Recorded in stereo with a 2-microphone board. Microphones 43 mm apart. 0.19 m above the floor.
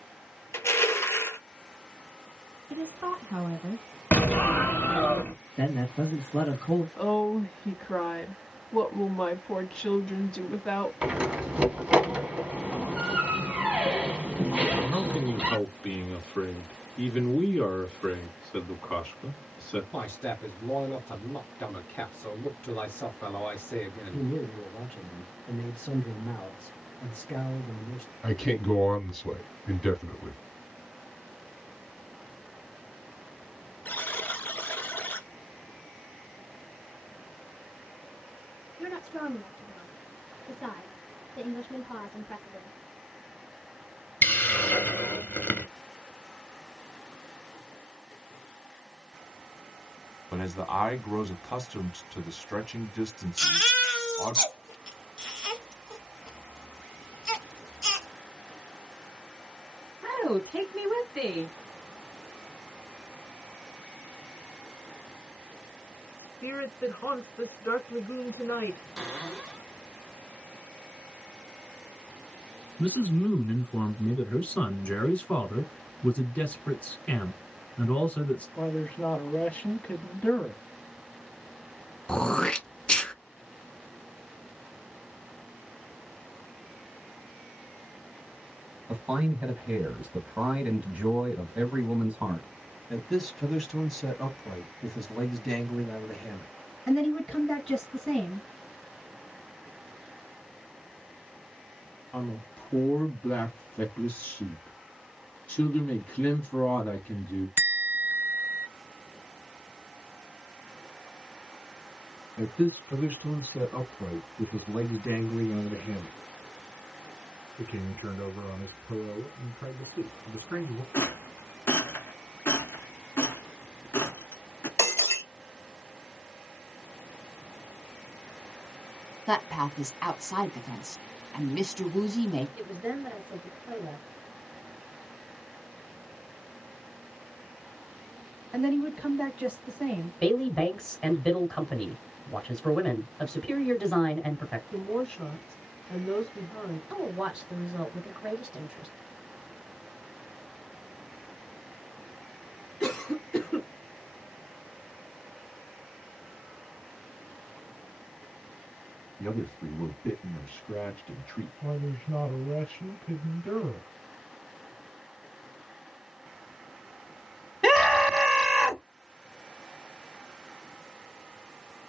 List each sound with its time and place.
0.5 s crushing: 70° left (ahead or behind), 0.6 m
2.7 s a woman speaking: 40° right (ahead or behind), 1.6 m
4.1 s an explosion: 35° left (ahead or behind), 1.7 m
5.6 s a man speaking: 20° left (ahead or behind), 1.7 m
7.0 s a woman speaking: 20° left (ahead or behind), 1.0 m
11.0 s a door slam: 20° right (ahead or behind), 1.0 m
14.8 s a man speaking: 5° left (ahead or behind), 1.9 m
19.9 s a man speaking: 20° left (ahead or behind), 1.7 m
24.1 s a man speaking: 15° left (ahead or behind), 1.8 m
28.2 s a man speaking: centre (ahead or behind), 1.1 m
33.9 s a buzzer: 40° left (ahead or behind), 0.7 m
38.8 s a woman speaking: 15° left (ahead or behind), 2 m
44.2 s a hiss: 40° left (ahead or behind), 1.0 m
50.3 s a man speaking: 5° right (ahead or behind), 1.1 m
53.4 s a baby crying: 15° left (ahead or behind), 2 m
60.0 s a woman speaking: 15° right (ahead or behind), 2 m
66.2 s a woman speaking: 45° left (ahead or behind), 2.5 m
69.0 s a cupboard door: 10° right (ahead or behind), 2 m
72.8 s a man speaking: 30° left (ahead or behind), 1.6 m
78.6 s a man speaking: 30° left (ahead or behind), 1.1 m
82.1 s throat clearing: 20° left (ahead or behind), 0.5 m
88.9 s a man speaking: 20° right (ahead or behind), 1.2 m
92.9 s a man speaking: centre (ahead or behind), 1.1 m
96.9 s a woman speaking: 5° left (ahead or behind), 2.5 m
102.1 s a woman speaking: 25° left (ahead or behind), 1.2 m
107.6 s a bell: 45° right (ahead or behind), 0.7 m
112.4 s a man speaking: 30° right (ahead or behind), 1.2 m
117.6 s a man speaking: 45° right (ahead or behind), 1.6 m
120.9 s a rattle: 55° left (ahead or behind), 0.9 m
124.8 s breaking glass: 70° left (ahead or behind), 1.4 m
129.3 s a woman speaking: 10° left (ahead or behind), 1.1 m
132.6 s a woman speaking: 35° right (ahead or behind), 1.8 m
138.5 s a woman speaking: 20° right (ahead or behind), 1.3 m
140.2 s a woman speaking: 15° left (ahead or behind), 1.5 m
144.7 s a woman speaking: 10° left (ahead or behind), 1.6 m
146.9 s a woman speaking: 20° right (ahead or behind), 1.1 m
152.8 s a cough: 15° left (ahead or behind), 1.6 m
159.2 s a man speaking: 25° left (ahead or behind), 1.8 m
161.6 s a man speaking: 15° left (ahead or behind), 1.5 m
167.6 s a scream: 5° right (ahead or behind), 1.0 m